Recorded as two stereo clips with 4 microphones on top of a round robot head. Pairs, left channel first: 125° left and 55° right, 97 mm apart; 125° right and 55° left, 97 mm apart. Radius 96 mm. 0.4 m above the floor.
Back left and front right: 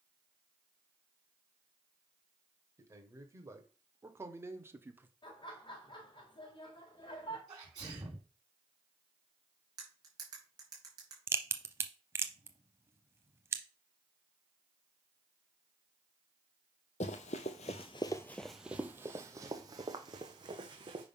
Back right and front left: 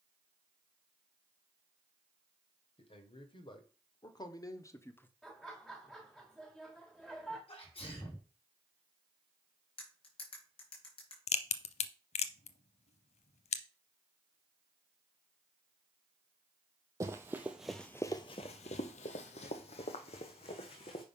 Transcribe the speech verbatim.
Be angry if you like, or call me names if you prefer.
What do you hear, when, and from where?
2.8 s a man speaking: 110° right, 2 m; by 5.1 s 85° right, 1.0 m
5.2 s laughter: 145° left, 2 m
7.5 s a sneeze: 105° right, 5 m
9.8 s cutlery clinking: 105° right, 3 m
11.3 s a crack: 120° right, 0.6 m
17.0 s running footsteps: 115° left, 0.8 m; by 21.1 s 100° right, 1.8 m